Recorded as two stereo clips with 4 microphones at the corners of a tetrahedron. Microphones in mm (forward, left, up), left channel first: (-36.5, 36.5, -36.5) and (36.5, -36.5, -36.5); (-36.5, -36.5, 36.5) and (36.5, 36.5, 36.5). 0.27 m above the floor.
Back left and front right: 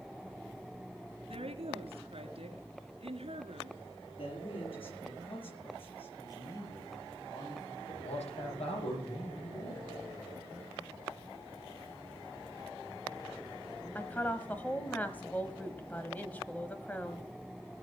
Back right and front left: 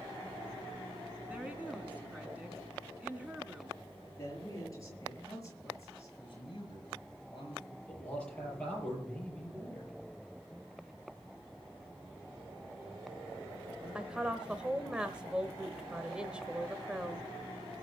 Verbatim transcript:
There he goes, cried Dick. In her room. Then we anticipate consequences, as you on the lost half hour. I cut off the whole mass of old root about an inch below the crown.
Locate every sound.
1.3 s a woman speaking: 30° right, 2.5 m
4.2 s a man speaking: 170° left, 6.5 m
6.2 s a man speaking: 175° right, 5 m
7.9 s a man speaking: 150° left, 7.5 m
13.9 s a woman speaking: 105° left, 1.0 m